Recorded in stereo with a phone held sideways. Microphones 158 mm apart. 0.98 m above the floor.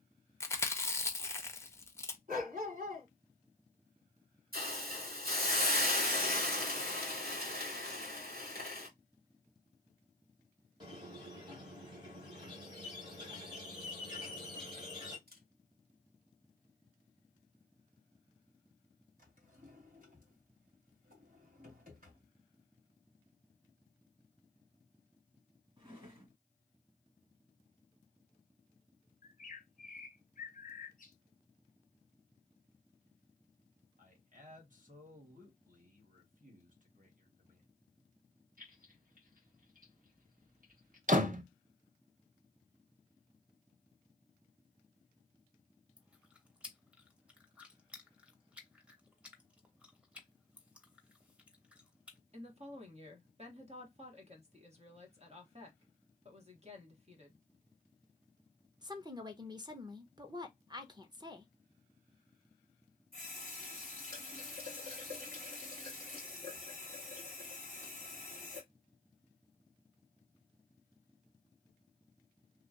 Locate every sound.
0.4 s chewing: 15° left (ahead or behind), 0.5 m
2.3 s a dog barking: 60° right (ahead or behind), 1.8 m
4.5 s a hiss: 75° right (ahead or behind), 1.8 m
10.8 s a squeak: 30° right (ahead or behind), 1.4 m
15.3 s a camera shutter: 85° right, 1.4 m
19.2 s a drawer: 65° right (ahead or behind), 1.8 m
25.8 s a drawer: 30° right (ahead or behind), 1.7 m
29.2 s a bird: 60° left (ahead or behind), 0.6 m
34.0 s a man speaking: 55° right (ahead or behind), 1.4 m
38.6 s keys jangling: 60° right (ahead or behind), 1.5 m
41.1 s a door slam: 55° right (ahead or behind), 0.6 m
46.0 s chewing: 10° right (ahead or behind), 0.8 m
52.3 s a woman speaking: 40° right (ahead or behind), 1.2 m
58.8 s a woman speaking: 25° right (ahead or behind), 0.7 m
63.1 s a running tap: 70° right (ahead or behind), 1.7 m